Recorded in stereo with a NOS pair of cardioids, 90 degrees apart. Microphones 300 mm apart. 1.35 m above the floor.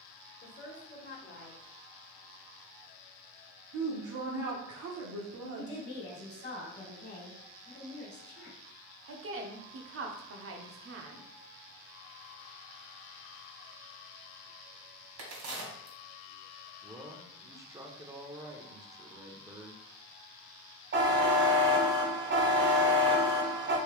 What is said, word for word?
The first was not right. Ooh, drawn out, covered with blood. He did bleed, as you saw the other day, in the nearest chap. Again, he coughed behind his hand. Well, you struck it all right, Mister Redbird.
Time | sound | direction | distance
0.4 | a woman speaking | 35° left | 1.3 m
3.7 | a woman speaking | 65° right | 1.0 m
5.5 | a woman speaking | 35° left | 1.5 m
9.1 | a woman speaking | 45° right | 0.8 m
15.2 | a crack | 65° right | 1.5 m
16.8 | a man speaking | 10° right | 0.8 m
20.9 | a buzzer | 40° right | 0.9 m